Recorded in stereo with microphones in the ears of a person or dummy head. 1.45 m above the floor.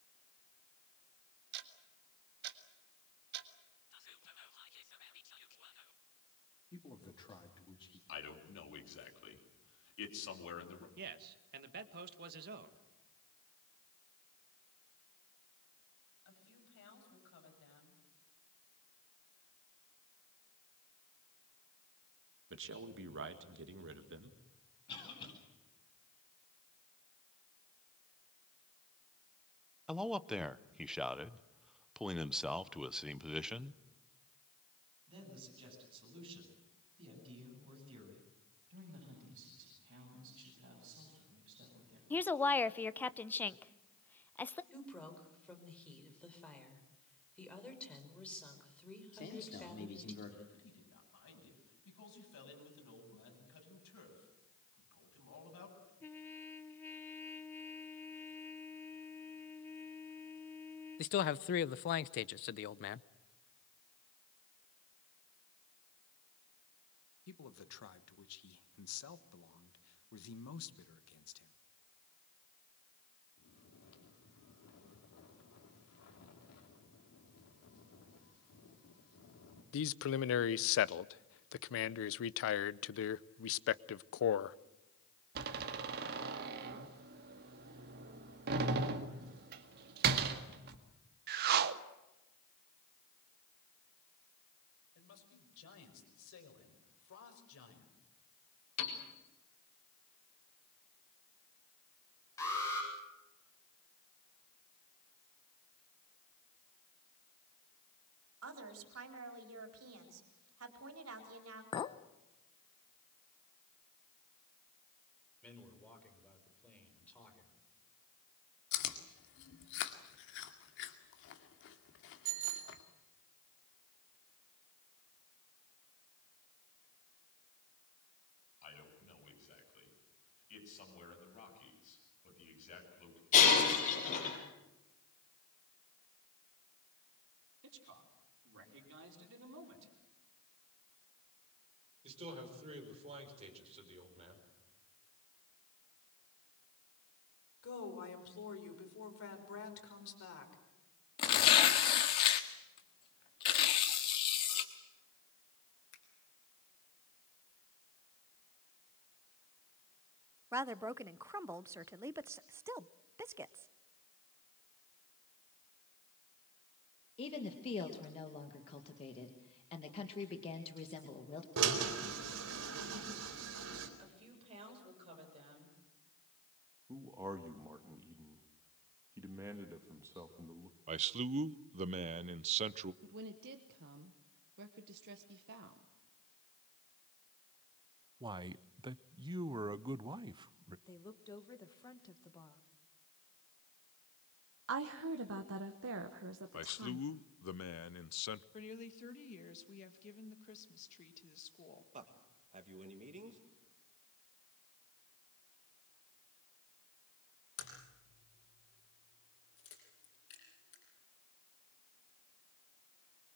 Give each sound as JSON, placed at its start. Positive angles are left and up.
{"t": 1.5, "sound": "ticking", "side_deg": -55, "distance_m": 1.6}
{"t": 3.9, "sound": "whispering", "side_deg": 75, "distance_m": 1.4}
{"t": 6.7, "sound": "a man speaking", "side_deg": 20, "distance_m": 2.5}
{"t": 8.1, "sound": "a man speaking", "side_deg": 75, "distance_m": 3.5}
{"t": 11.0, "sound": "a man speaking", "side_deg": -50, "distance_m": 1.6}
{"t": 16.2, "sound": "a woman speaking", "side_deg": 75, "distance_m": 7.5}
{"t": 22.5, "sound": "a man speaking", "side_deg": -65, "distance_m": 1.9}
{"t": 24.9, "sound": "a cough", "side_deg": 25, "distance_m": 9.5}
{"t": 29.9, "sound": "a man speaking", "side_deg": 0, "distance_m": 0.7}
{"t": 35.1, "sound": "a man speaking", "side_deg": -30, "distance_m": 10.0}
{"t": 38.7, "sound": "a man speaking", "side_deg": -45, "distance_m": 7.5}
{"t": 42.1, "sound": "a woman speaking", "side_deg": 15, "distance_m": 0.8}
{"t": 44.7, "sound": "a woman speaking", "side_deg": 10, "distance_m": 5.0}
{"t": 49.1, "sound": "a man speaking", "side_deg": 50, "distance_m": 3.0}
{"t": 50.5, "sound": "a man speaking", "side_deg": 75, "distance_m": 8.0}
{"t": 56.0, "sound": "a trumpet", "side_deg": 15, "distance_m": 1.2}
{"t": 61.0, "sound": "a man speaking", "side_deg": 45, "distance_m": 0.5}
{"t": 67.3, "sound": "a man speaking", "side_deg": 80, "distance_m": 1.5}
{"t": 73.4, "sound": "snoring", "side_deg": 90, "distance_m": 4.0}
{"t": 79.7, "sound": "a man speaking", "side_deg": 75, "distance_m": 0.7}
{"t": 85.3, "sound": "a door slam", "side_deg": -55, "distance_m": 1.9}
{"t": 91.3, "sound": "a whoosh", "side_deg": -55, "distance_m": 1.0}
{"t": 95.0, "sound": "a man speaking", "side_deg": 80, "distance_m": 5.5}
{"t": 98.8, "sound": "a piano", "side_deg": 85, "distance_m": 4.5}
{"t": 102.4, "sound": "an alarm", "side_deg": 20, "distance_m": 9.5}
{"t": 108.4, "sound": "a woman speaking", "side_deg": -75, "distance_m": 4.0}
{"t": 111.7, "sound": "a clink", "side_deg": 25, "distance_m": 0.6}
{"t": 115.4, "sound": "a man speaking", "side_deg": 10, "distance_m": 5.0}
{"t": 118.7, "sound": "chewing", "side_deg": 65, "distance_m": 2.0}
{"t": 122.2, "sound": "a bicycle bell", "side_deg": -75, "distance_m": 4.0}
{"t": 128.6, "sound": "a man speaking", "side_deg": 45, "distance_m": 8.5}
{"t": 133.3, "sound": "breaking glass", "side_deg": 45, "distance_m": 7.0}
{"t": 137.6, "sound": "a man speaking", "side_deg": -65, "distance_m": 5.0}
{"t": 142.0, "sound": "a man speaking", "side_deg": -35, "distance_m": 5.5}
{"t": 147.6, "sound": "a woman speaking", "side_deg": 80, "distance_m": 5.5}
{"t": 151.2, "sound": "tearing paper", "side_deg": 25, "distance_m": 1.0}
{"t": 155.9, "sound": "a finger snap", "side_deg": 75, "distance_m": 4.0}
{"t": 160.5, "sound": "a woman speaking", "side_deg": -10, "distance_m": 0.6}
{"t": 167.2, "sound": "a woman speaking", "side_deg": 35, "distance_m": 2.0}
{"t": 171.6, "sound": "a drill", "side_deg": -75, "distance_m": 4.0}
{"t": 174.0, "sound": "a woman speaking", "side_deg": -30, "distance_m": 7.5}
{"t": 176.9, "sound": "a man speaking", "side_deg": -15, "distance_m": 1.5}
{"t": 180.9, "sound": "a man speaking", "side_deg": -35, "distance_m": 0.7}
{"t": 183.0, "sound": "a woman speaking", "side_deg": -55, "distance_m": 1.3}
{"t": 188.2, "sound": "a man speaking", "side_deg": -20, "distance_m": 0.6}
{"t": 190.9, "sound": "a woman speaking", "side_deg": 15, "distance_m": 1.9}
{"t": 194.7, "sound": "a woman speaking", "side_deg": -70, "distance_m": 1.2}
{"t": 196.5, "sound": "a man speaking", "side_deg": 75, "distance_m": 0.7}
{"t": 198.5, "sound": "a woman speaking", "side_deg": 40, "distance_m": 2.0}
{"t": 201.9, "sound": "a man speaking", "side_deg": -35, "distance_m": 2.0}
{"t": 207.6, "sound": "a crack", "side_deg": 80, "distance_m": 6.0}